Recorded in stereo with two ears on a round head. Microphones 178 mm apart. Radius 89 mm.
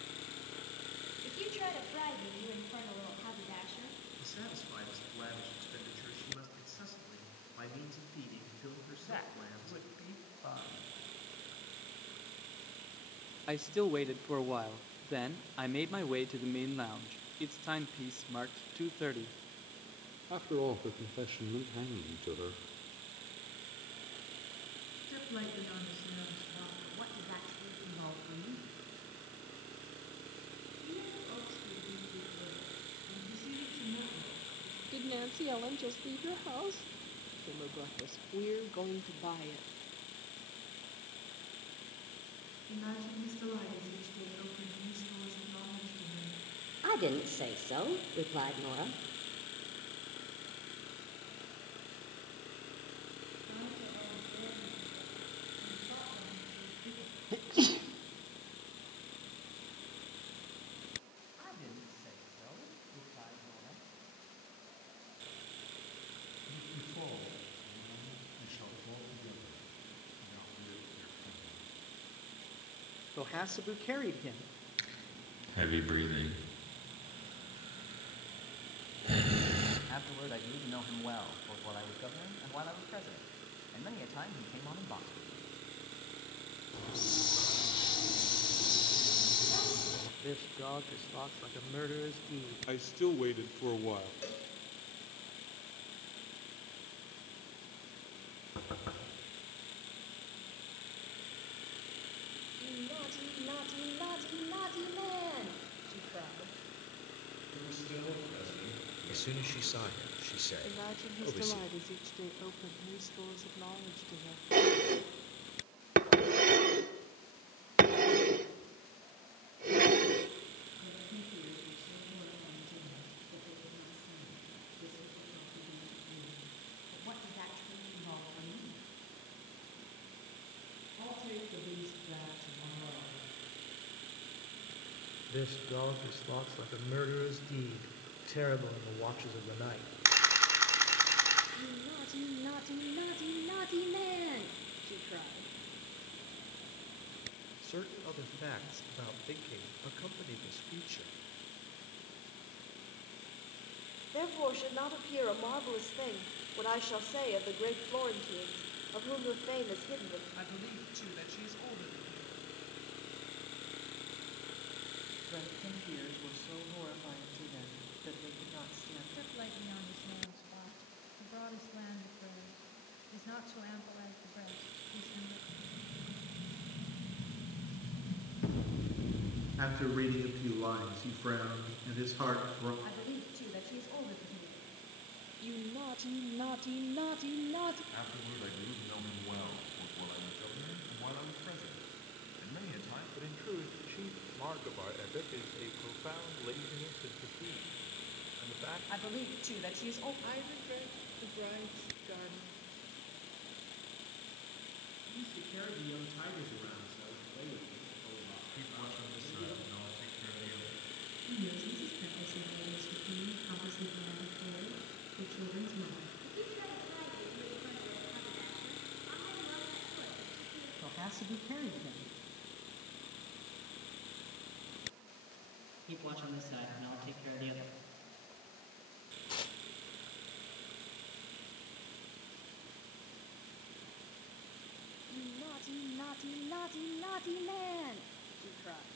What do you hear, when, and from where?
1.2 s a woman speaking: 35° left (ahead or behind), 3 m
4.2 s a man speaking: 70° left (ahead or behind), 6.5 m
9.0 s a woman speaking: 70° left (ahead or behind), 3 m
13.5 s a man speaking: 5° right (ahead or behind), 0.7 m
20.3 s a man speaking: 25° right (ahead or behind), 0.9 m
25.1 s a woman speaking: 75° left (ahead or behind), 5.5 m
26.8 s a woman speaking: 65° right (ahead or behind), 2.5 m
30.8 s a woman speaking: 40° right (ahead or behind), 5 m
34.9 s a woman speaking: 20° right (ahead or behind), 0.9 m
38.3 s a woman speaking: 35° left (ahead or behind), 0.9 m
42.7 s a woman speaking: 70° left (ahead or behind), 7 m
46.8 s a woman speaking: 30° right (ahead or behind), 1.7 m
53.5 s a woman speaking: 55° right (ahead or behind), 3 m
57.3 s a sneeze: 20° right (ahead or behind), 1.0 m
61.4 s a woman speaking: centre (ahead or behind), 3 m
66.5 s a man speaking: 70° left (ahead or behind), 4 m
73.2 s a man speaking: 5° left (ahead or behind), 1.4 m
74.8 s breathing: 30° right (ahead or behind), 2.5 m
79.9 s a man speaking: 15° left (ahead or behind), 2.5 m
86.7 s a hiss: 25° left (ahead or behind), 1.2 m
90.2 s a man speaking: 5° left (ahead or behind), 0.9 m
92.7 s a man speaking: 35° left (ahead or behind), 1.1 m
94.2 s a cowbell: 10° left (ahead or behind), 2.5 m
98.5 s knocking: 75° left (ahead or behind), 3 m
102.6 s a woman speaking: 20° right (ahead or behind), 2 m
107.5 s a man speaking: 40° left (ahead or behind), 9.5 m
109.1 s a man speaking: 50° left (ahead or behind), 1.8 m
110.6 s a woman speaking: 20° left (ahead or behind), 1.2 m
114.5 s dishes clattering: 40° right (ahead or behind), 0.7 m
120.8 s a woman speaking: 75° right (ahead or behind), 4.5 m
126.9 s a woman speaking: 50° left (ahead or behind), 4 m
131.0 s a woman speaking: 40° right (ahead or behind), 6 m
135.3 s a man speaking: 50° left (ahead or behind), 1.9 m
140.1 s a camera shutter: 15° right (ahead or behind), 1.8 m
141.6 s a woman speaking: 45° right (ahead or behind), 1.1 m
147.6 s a man speaking: 55° left (ahead or behind), 1.9 m
154.1 s a woman speaking: 30° left (ahead or behind), 1.7 m
160.3 s a woman speaking: 55° left (ahead or behind), 3 m
165.3 s a woman speaking: 10° left (ahead or behind), 3.5 m
169.1 s a woman speaking: 55° left (ahead or behind), 3 m
175.5 s an explosion: 65° left (ahead or behind), 4 m
179.6 s a man speaking: 15° right (ahead or behind), 5.5 m
182.8 s a woman speaking: 75° left (ahead or behind), 2.5 m
185.4 s a woman speaking: 30° right (ahead or behind), 1.0 m
187.9 s a man speaking: 55° left (ahead or behind), 4 m
193.2 s a man speaking: 10° right (ahead or behind), 1.8 m
198.9 s a woman speaking: 15° left (ahead or behind), 2.5 m
200.2 s a woman speaking: 45° right (ahead or behind), 1.8 m
205.1 s a man speaking: 25° left (ahead or behind), 6 m
208.6 s a man speaking: 55° left (ahead or behind), 6.5 m
211.3 s a woman speaking: 60° right (ahead or behind), 6 m
216.2 s a woman speaking: 80° right, 8.5 m
220.8 s a man speaking: 20° right (ahead or behind), 3 m
225.9 s a man speaking: 80° right, 9.5 m
229.3 s tearing paper: 25° left (ahead or behind), 0.6 m
235.1 s a woman speaking: 15° left (ahead or behind), 1.1 m